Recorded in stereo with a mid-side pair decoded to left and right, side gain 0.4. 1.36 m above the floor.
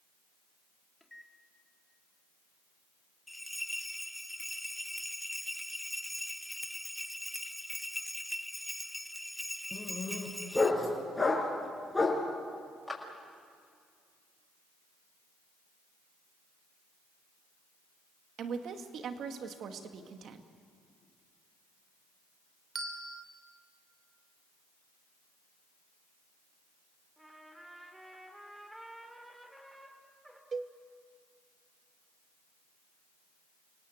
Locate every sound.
1.0 s a microwave: 15° left, 2.5 m
3.3 s a bell: 5° left, 0.6 m
9.7 s a dog barking: 15° left, 6 m
12.9 s a clap: 10° left, 7 m
18.4 s a woman speaking: 70° right, 2 m
22.8 s a bell: 45° right, 3 m
27.2 s a trumpet: 10° right, 3 m
30.5 s a cowbell: 45° right, 1.1 m